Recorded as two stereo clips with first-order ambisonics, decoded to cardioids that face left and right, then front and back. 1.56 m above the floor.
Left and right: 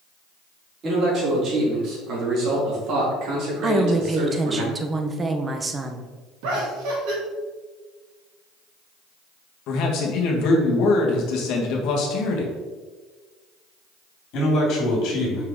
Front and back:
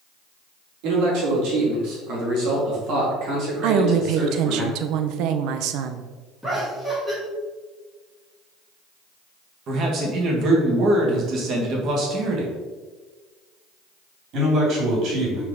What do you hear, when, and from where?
0.8 s a man speaking: 155° right, 3 m; by 4.6 s 125° right, 3.5 m
3.6 s a woman speaking: 165° right, 0.7 m
6.4 s laughter: 95° right, 3 m
9.7 s a man speaking: 125° left, 1.7 m
14.3 s a man speaking: 135° left, 3 m